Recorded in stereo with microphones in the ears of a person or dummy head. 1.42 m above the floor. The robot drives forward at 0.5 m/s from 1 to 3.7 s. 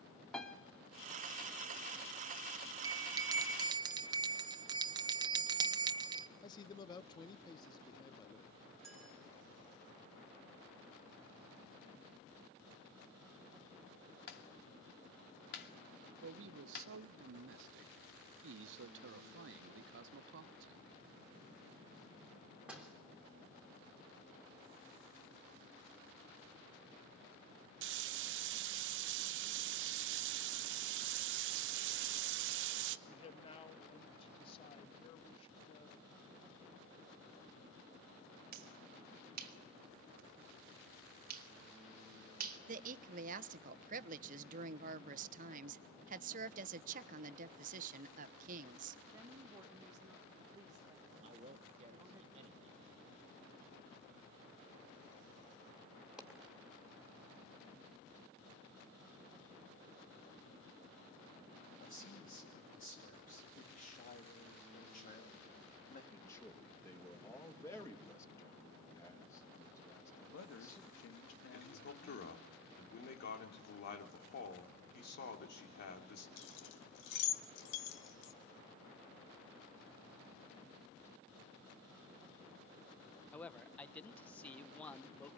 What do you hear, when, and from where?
0.3 s a piano: centre (ahead or behind), 2.0 m
2.8 s a bell: 15° right (ahead or behind), 1.4 m; by 6.3 s 20° right (ahead or behind), 1.0 m
6.4 s a man speaking: 25° left (ahead or behind), 0.8 m
8.8 s a clink: centre (ahead or behind), 5 m
14.3 s a clap: 65° left (ahead or behind), 2.5 m
16.2 s a man speaking: 65° right (ahead or behind), 0.7 m
22.7 s a door slam: 5° right (ahead or behind), 3.5 m
27.8 s frying: 70° right (ahead or behind), 0.7 m
33.1 s a man speaking: 35° left (ahead or behind), 1.8 m
38.5 s a finger snap: 55° right (ahead or behind), 1.6 m
42.7 s a woman speaking: 45° right (ahead or behind), 1.0 m
49.1 s a woman speaking: 20° right (ahead or behind), 1.9 m
51.2 s a man speaking: 35° right (ahead or behind), 1.1 m
56.2 s a dropped coin: 5° right (ahead or behind), 2.5 m
61.8 s a man speaking: 40° left (ahead or behind), 3 m
66.1 s a man speaking: 15° left (ahead or behind), 2.5 m
70.2 s a man speaking: 90° left, 2.5 m
71.5 s a man speaking: 55° left (ahead or behind), 3.5 m
76.4 s keys jangling: 70° left (ahead or behind), 1.9 m
83.3 s a man speaking: 10° left (ahead or behind), 0.8 m